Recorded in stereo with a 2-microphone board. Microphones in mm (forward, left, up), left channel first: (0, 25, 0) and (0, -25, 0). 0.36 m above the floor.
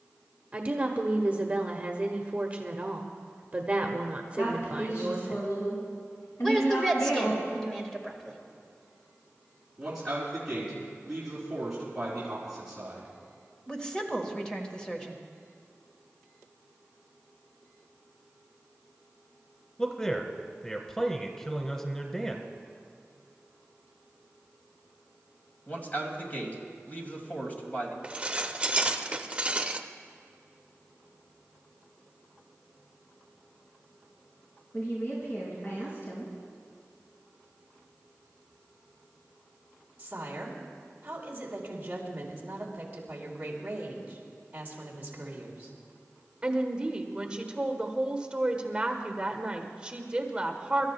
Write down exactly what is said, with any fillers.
I do not believe Isabella has any fortune at all, but that will not signify in your favor." "Where's the Redskin?" he demanded abruptly. "Once out of the gate, leave the forest by the opposite side." "With simples," returned the surgeon. "Look there, they are playing at killing us in their dance." "Once out of the gate, leave the forest by the..." When he reappeared, I asked him, "Sire, how is it that your judgment is not affected by your great rage?" asked one of his courtiers. And indeed, when she told the whole story to Matthew that night, she did laugh heartily.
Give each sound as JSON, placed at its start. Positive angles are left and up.
{"t": 0.5, "sound": "a woman speaking", "side_deg": -25, "distance_m": 1.0}
{"t": 4.4, "sound": "a woman speaking", "side_deg": 60, "distance_m": 4.0}
{"t": 6.4, "sound": "a woman speaking", "side_deg": 5, "distance_m": 1.6}
{"t": 9.8, "sound": "a man speaking", "side_deg": -10, "distance_m": 4.5}
{"t": 13.7, "sound": "a woman speaking", "side_deg": 15, "distance_m": 1.5}
{"t": 19.8, "sound": "a man speaking", "side_deg": 15, "distance_m": 1.6}
{"t": 25.7, "sound": "a man speaking", "side_deg": 35, "distance_m": 2.5}
{"t": 28.0, "sound": "dishes clattering", "side_deg": -25, "distance_m": 0.6}
{"t": 34.7, "sound": "a woman speaking", "side_deg": 55, "distance_m": 4.0}
{"t": 40.0, "sound": "a woman speaking", "side_deg": -30, "distance_m": 3.5}
{"t": 46.4, "sound": "a woman speaking", "side_deg": -20, "distance_m": 1.3}